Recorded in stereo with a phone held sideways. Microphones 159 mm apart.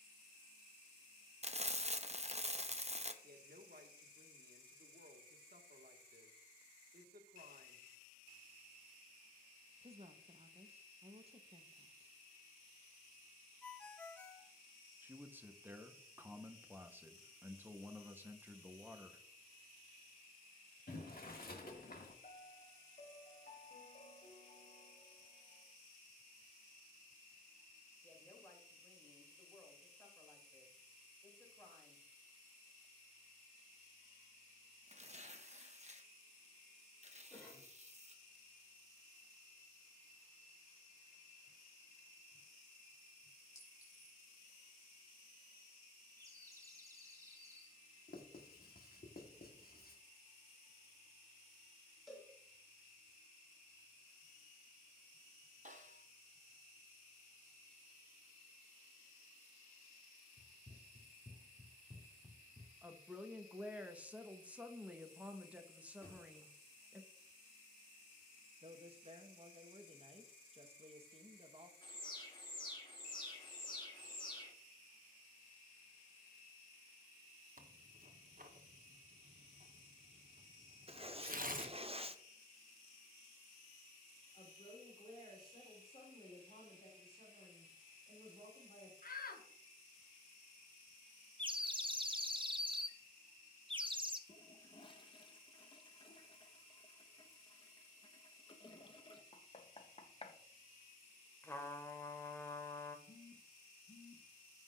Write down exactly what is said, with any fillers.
He had no right to bring me into the world to suffer like this. It's a crime. As well, Sir Albus. I will take care of that. She would sit there, calm and placid, until one of us entered the water. He had no right to bring me into the world to suffer like this. It's a crime. A brilliant glare settled suddenly upon the deck of the submarine. If Though this baron was a worthy knight, justly esteemed of all... A brilliant glare settled suddenly upon the deck of the submarine, and was welcomed by a... Ah! Uh...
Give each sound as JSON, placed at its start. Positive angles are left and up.
{"t": 1.4, "sound": "frying", "side_deg": -45, "distance_m": 0.7}
{"t": 3.2, "sound": "a woman speaking", "side_deg": -75, "distance_m": 1.5}
{"t": 9.8, "sound": "a woman speaking", "side_deg": -40, "distance_m": 0.8}
{"t": 13.6, "sound": "a ringtone", "side_deg": 10, "distance_m": 1.1}
{"t": 15.0, "sound": "a man speaking", "side_deg": -10, "distance_m": 0.9}
{"t": 20.9, "sound": "boiling", "side_deg": 65, "distance_m": 1.9}
{"t": 22.2, "sound": "a piano", "side_deg": 60, "distance_m": 1.5}
{"t": 28.0, "sound": "a woman speaking", "side_deg": 15, "distance_m": 4.5}
{"t": 34.9, "sound": "tearing paper", "side_deg": -45, "distance_m": 1.0}
{"t": 37.3, "sound": "a cough", "side_deg": 5, "distance_m": 3.5}
{"t": 43.5, "sound": "a clink", "side_deg": 20, "distance_m": 3.0}
{"t": 46.2, "sound": "a bird", "side_deg": -20, "distance_m": 1.9}
{"t": 48.1, "sound": "writing", "side_deg": 70, "distance_m": 1.3}
{"t": 52.1, "sound": "a cowbell", "side_deg": 0, "distance_m": 2.5}
{"t": 55.6, "sound": "a snare drum", "side_deg": -50, "distance_m": 1.0}
{"t": 60.4, "sound": "running footsteps", "side_deg": 50, "distance_m": 1.7}
{"t": 62.8, "sound": "a woman speaking", "side_deg": -10, "distance_m": 0.9}
{"t": 66.0, "sound": "a thud", "side_deg": 10, "distance_m": 5.0}
{"t": 68.6, "sound": "a man speaking", "side_deg": -40, "distance_m": 1.0}
{"t": 71.8, "sound": "an alarm", "side_deg": 30, "distance_m": 1.9}
{"t": 77.6, "sound": "tearing paper", "side_deg": -60, "distance_m": 1.0}
{"t": 80.9, "sound": "writing", "side_deg": -40, "distance_m": 0.6}
{"t": 84.3, "sound": "a woman speaking", "side_deg": 40, "distance_m": 2.5}
{"t": 89.0, "sound": "a shout", "side_deg": 65, "distance_m": 1.5}
{"t": 91.4, "sound": "a bird", "side_deg": -30, "distance_m": 0.7}
{"t": 94.3, "sound": "a toilet flushing", "side_deg": 30, "distance_m": 0.9}
{"t": 99.3, "sound": "knocking", "side_deg": 35, "distance_m": 0.8}
{"t": 101.4, "sound": "a trumpet", "side_deg": 15, "distance_m": 0.9}
{"t": 103.1, "sound": "a phone buzzing", "side_deg": 60, "distance_m": 1.5}